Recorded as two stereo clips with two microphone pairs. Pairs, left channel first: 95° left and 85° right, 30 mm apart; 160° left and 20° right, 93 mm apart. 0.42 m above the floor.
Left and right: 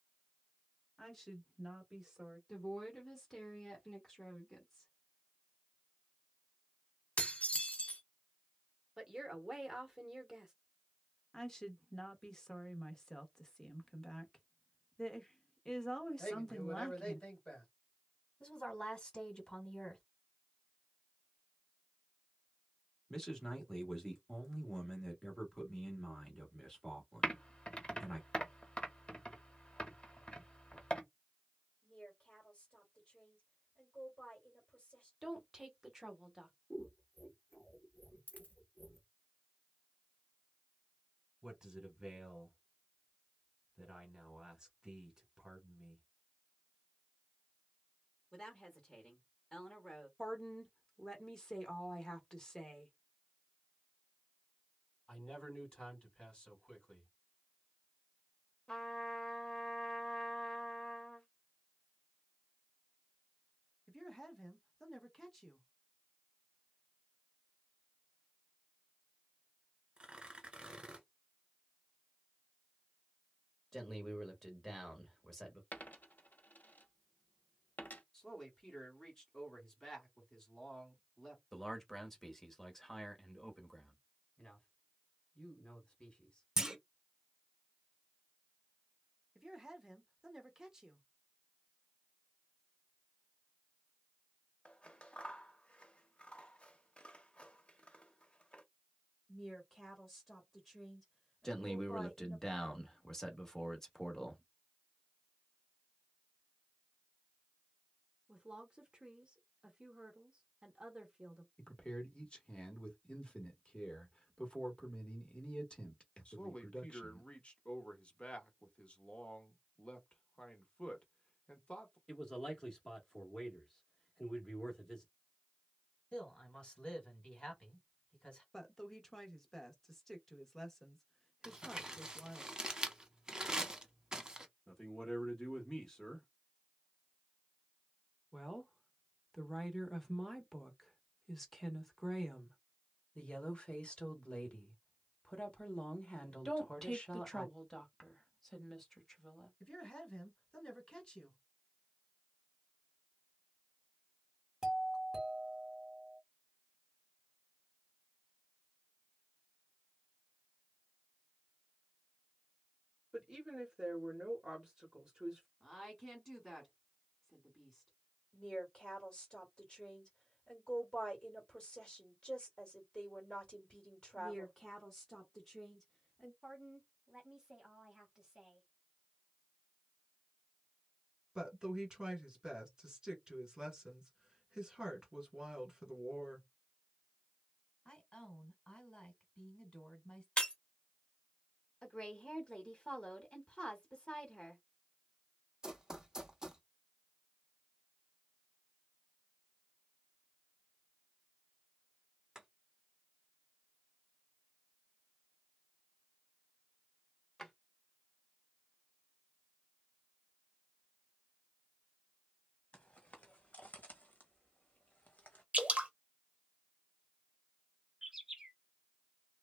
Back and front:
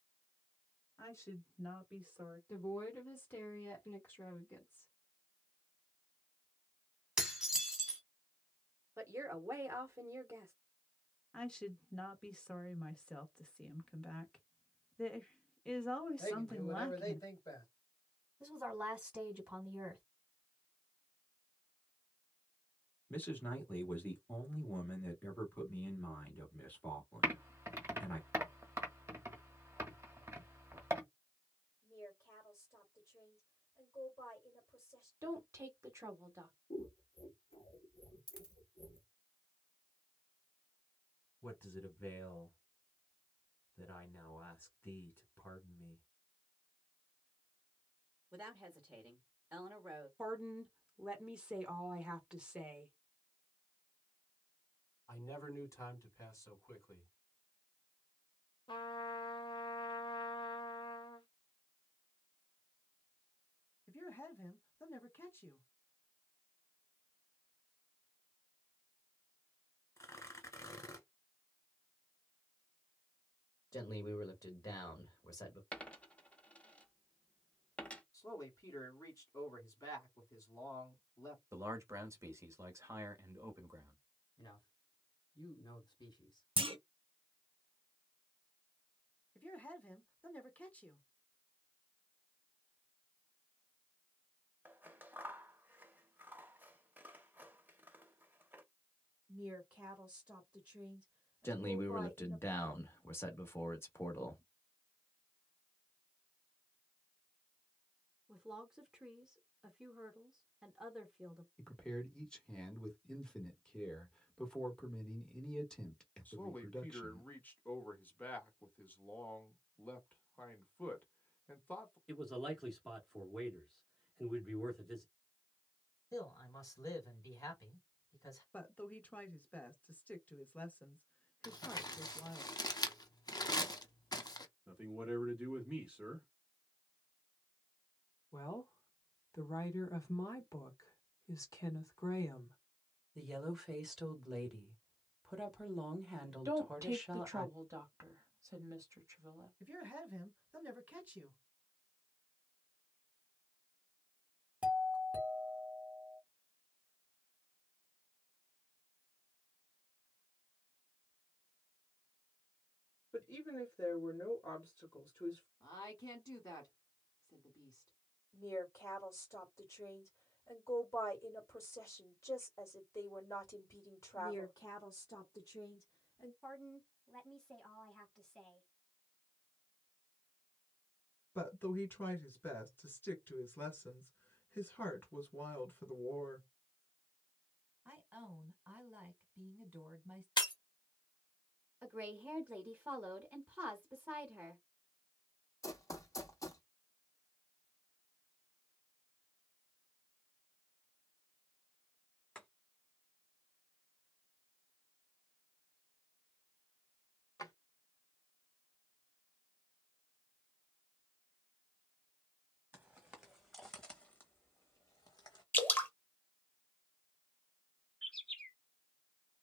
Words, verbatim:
I should not be sorry. Devoid of hysteria and extravagance. But you're away off in your guess. I should not be sorry myself to see him come back. There is always they something can do whatever lacking. They think best. This was our last stage upon the earth. Missus Knightley was the only woman that ever put me in mind of Miss Falkland. And I... Mere cattle stop the trains and go by in a procession. Don't take the trouble, Doc. What does it avail that I now ask thee to pardon me? Without hesitating, Eleanor rose. Pardon, let me say all I have to say. I never knew time to pass so quickly. If you're ahead of him, they'll never catch you. Gently we were lifted down, where sat before. Slowly Peter reached over his back with his long left. The large brown species likes higher and open ground. Enough. You know the species. If you're ahead of him, they'll never catch you. Mere cattle stopped the trains. Gently we were lifted down, were set before its portal. With logs of trees, a few hurdles, and other field of... He prepared each hand with infinite care before permitting any attempt at the Slowly reproduction. Peter reached over his back with his long left hind foot and thought... It was a likely spot for waders, and would be worth a visit. Still, I must live and be happy, because... But though he tried his best to stick to his lessons, his heart was wild. Nothing whatever to do with me, sir. Well, the writer of my book is Kenneth Graham. The yellow-faced old lady put up her long-handled tortoiseshell... Don't take the trouble, Doctor, said Mister Travilla. If you're ahead of him, they'll never catch you. But even if there were no obstacles to his... I can't do that, said the beast. Mere cattle stop the trains and go by in a procession just as if they were not impeding travel. Mere cattle stop the trains and... Pardon, let me say all I have to say. But though he tried his best to stick to his lessons, his heart was wild for the war. I own I like being adored myself. A gray-haired lady followed and paused beside her.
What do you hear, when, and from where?
1.0 s a woman speaking: 160° left, 1.3 m; by 2.4 s 35° right, 1.2 m
2.5 s a woman speaking: 160° left, 1.3 m
7.2 s dishes clattering: 60° left, 1.2 m
9.0 s a woman speaking: 25° right, 1.0 m
11.3 s a woman speaking: 100° left, 0.8 m
16.2 s a man speaking: 130° left, 1.7 m
18.4 s a woman speaking: 50° left, 1.6 m
23.1 s a man speaking: 130° left, 1.3 m
27.2 s typing on a keyboard: 40° left, 0.9 m
31.8 s a woman speaking: 125° left, 1.5 m
35.2 s a woman speaking: 20° right, 1.1 m
36.7 s scissors: 170° left, 0.7 m
38.3 s a dropped coin: 115° left, 1.2 m
41.4 s a man speaking: 145° right, 1.7 m
48.3 s a woman speaking: 40° left, 1.0 m
50.2 s a woman speaking: 50° left, 1.1 m
55.1 s a man speaking: 130° left, 1.8 m
58.7 s a trumpet: 155° left, 0.7 m
63.9 s a man speaking: 165° left, 0.8 m
70.0 s tearing paper: 140° right, 0.9 m
73.7 s a man speaking: 165° left, 1.2 m
75.7 s a dropped coin: 85° left, 0.8 m
78.1 s a man speaking: 155° left, 1.6 m
81.5 s a man speaking: 20° left, 0.9 m
84.4 s a man speaking: 145° left, 1.3 m
86.6 s a clunk: 10° right, 0.6 m
89.3 s a man speaking: 145° right, 1.0 m
94.7 s scissors: 50° left, 0.6 m
99.3 s a woman speaking: 20° left, 1.4 m
101.4 s a man speaking: 145° left, 1.0 m
108.3 s a woman speaking: 95° right, 0.8 m
111.6 s a man speaking: 85° left, 1.1 m
116.2 s a man speaking: 100° left, 0.9 m
122.1 s a man speaking: 80° left, 1.2 m
126.1 s a man speaking: 130° left, 1.7 m
128.5 s a woman speaking: 135° left, 0.7 m
131.4 s crumpling: 155° right, 0.6 m
134.7 s a man speaking: 45° left, 0.8 m
138.3 s a woman speaking: 165° left, 1.0 m
143.2 s a woman speaking: 65° left, 1.3 m
146.4 s a woman speaking: 20° left, 1.0 m
149.6 s a man speaking: 45° left, 1.8 m
154.6 s a doorbell: 80° right, 1.5 m
163.1 s a woman speaking: 145° right, 1.0 m
165.6 s a woman speaking: 170° left, 1.6 m
168.3 s a woman speaking: 125° left, 1.5 m
174.2 s a woman speaking: 165° left, 1.0 m
176.4 s a woman speaking: 125° right, 1.4 m
181.3 s a woman speaking: 145° right, 1.7 m
187.8 s a woman speaking: 50° left, 1.5 m
190.4 s breaking glass: 140° left, 0.8 m
191.8 s a woman speaking: 45° left, 1.0 m
195.6 s running footsteps: 150° right, 0.7 m
202.3 s chopping: 135° right, 1.5 m
207.4 s a drawer: 155° left, 0.7 m
212.7 s footsteps: 50° left, 1.2 m; by 215.4 s 125° left, 1.2 m
215.5 s dripping: 130° right, 0.7 m
218.0 s a bird: 135° right, 0.8 m